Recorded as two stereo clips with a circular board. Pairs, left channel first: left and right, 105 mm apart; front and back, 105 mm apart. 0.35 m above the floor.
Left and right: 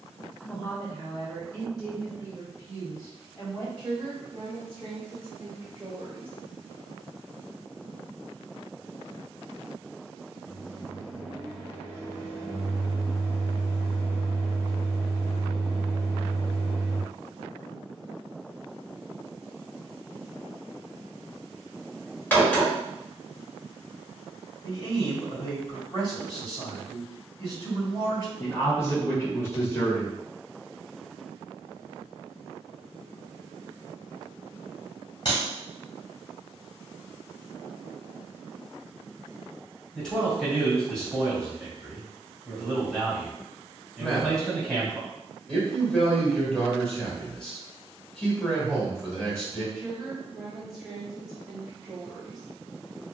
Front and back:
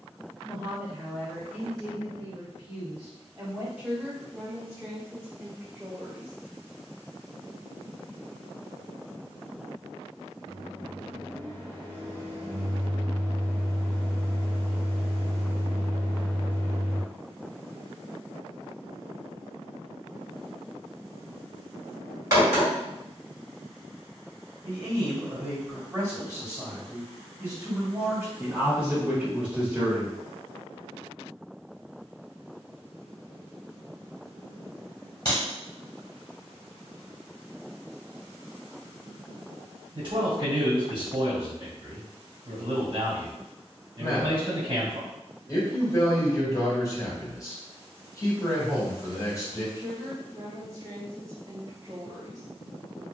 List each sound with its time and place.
0.4 s a woman speaking: 45° left, 1.7 m; by 3.7 s 135° left, 1.7 m
3.8 s a woman speaking: 115° right, 0.9 m
10.5 s a microwave: 25° left, 0.8 m
22.3 s a crack: 155° left, 1.4 m
24.6 s a man speaking: 115° left, 1.8 m
28.4 s a man speaking: 115° left, 1.0 m
35.2 s a clap: 45° left, 1.4 m
40.0 s a man speaking: 175° left, 1.5 m
44.0 s a man speaking: 15° left, 1.1 m
49.7 s a woman speaking: 175° right, 1.3 m